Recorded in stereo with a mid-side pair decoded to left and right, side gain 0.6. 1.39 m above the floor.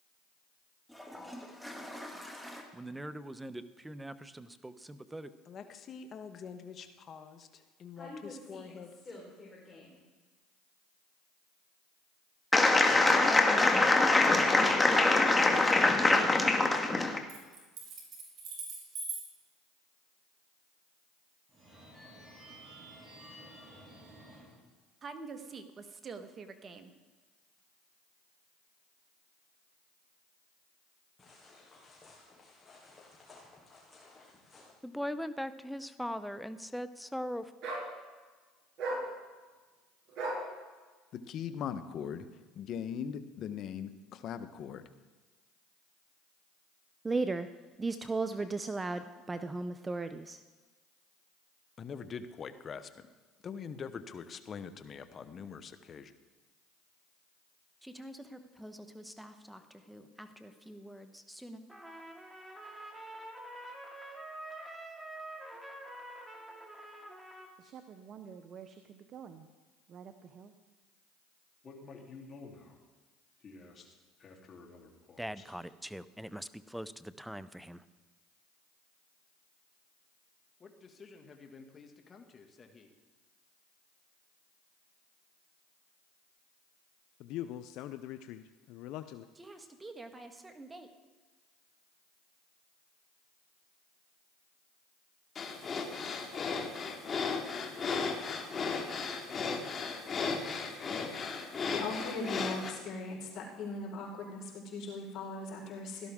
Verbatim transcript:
When the narrative was ended, Pierre Napishtim spoke sympathetic. Alexei Alexandrovich paused and rubbed his forehead. Still the favorite game. Hide and go seek was still the favorite game. The boy went back to his father and said sorrowfully. The keyed monochord gained the name clavichord. Later, these tolls were disallowed by the home authorities. I never did quite grasp it, though he endeavored to explain it to me upon numerous occasions. She turns with her proposal to a staff doctor who, after a few words, soon... The shepherd wondered where she could be going, right up the hill. What might you know now? He asked after another pause. Dad caught it too, and it must be close to the time for him. What decision have you been pleased to come to, said he. The bugle sounded the retreat, and reluctantly... She has to be there by a certain date. Feeling of awkwardness which usually follows after a series.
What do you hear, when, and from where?
0.9 s a toilet flushing: 5° right, 1.9 m
2.7 s a man speaking: 10° right, 0.8 m
5.5 s a woman speaking: 40° left, 1.4 m
8.0 s a woman speaking: 20° left, 4.5 m
12.5 s a clap: 10° left, 1.5 m
17.3 s keys jangling: 50° right, 5.5 m
21.5 s a phone ringing: 25° right, 7.5 m
25.0 s a woman speaking: 35° right, 1.4 m
31.2 s footsteps: 15° left, 6 m
34.8 s a woman speaking: straight ahead, 0.7 m
37.6 s a dog barking: 55° right, 5.5 m
41.1 s a man speaking: 55° left, 1.0 m
47.0 s a woman speaking: 20° right, 0.6 m
51.8 s a man speaking: 35° left, 1.0 m
57.8 s a woman speaking: 5° right, 1.2 m
61.7 s a trumpet: 10° right, 2.5 m
67.6 s a woman speaking: 50° right, 0.8 m
71.6 s a man speaking: 35° left, 3.5 m
75.2 s a man speaking: 5° right, 0.6 m
80.6 s a man speaking: 30° left, 2 m
87.2 s a man speaking: 70° left, 0.5 m
89.3 s a woman speaking: 15° right, 1.6 m
95.3 s breathing: 35° left, 2.0 m
101.7 s a woman speaking: 55° left, 5 m